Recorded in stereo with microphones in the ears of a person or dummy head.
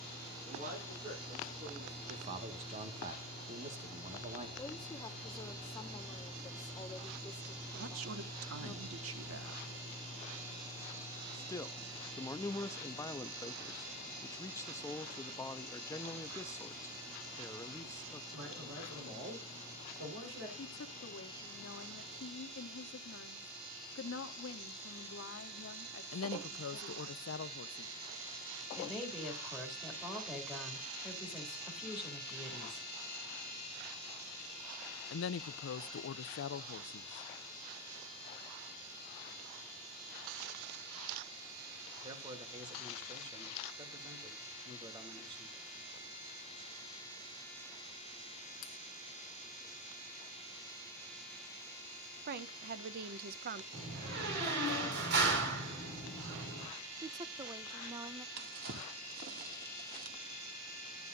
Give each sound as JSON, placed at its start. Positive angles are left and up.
{"t": 0.5, "sound": "a man speaking", "side_deg": -50, "distance_m": 10.0}
{"t": 2.1, "sound": "a man speaking", "side_deg": -40, "distance_m": 1.7}
{"t": 4.6, "sound": "a woman speaking", "side_deg": 20, "distance_m": 1.4}
{"t": 7.8, "sound": "a man speaking", "side_deg": -75, "distance_m": 1.4}
{"t": 11.3, "sound": "a man speaking", "side_deg": 15, "distance_m": 0.7}
{"t": 18.3, "sound": "a man speaking", "side_deg": -85, "distance_m": 4.0}
{"t": 20.6, "sound": "a woman speaking", "side_deg": 75, "distance_m": 1.4}
{"t": 26.1, "sound": "a woman speaking", "side_deg": 75, "distance_m": 0.8}
{"t": 28.8, "sound": "a woman speaking", "side_deg": 0, "distance_m": 3.0}
{"t": 35.1, "sound": "a woman speaking", "side_deg": 75, "distance_m": 0.5}
{"t": 42.0, "sound": "a man speaking", "side_deg": -25, "distance_m": 2.5}
{"t": 48.6, "sound": "a bell", "side_deg": 50, "distance_m": 1.1}
{"t": 52.3, "sound": "a woman speaking", "side_deg": -55, "distance_m": 0.7}
{"t": 53.7, "sound": "a door slam", "side_deg": -65, "distance_m": 4.0}
{"t": 57.0, "sound": "a woman speaking", "side_deg": -20, "distance_m": 0.5}
{"t": 58.4, "sound": "a drawer", "side_deg": -60, "distance_m": 2.0}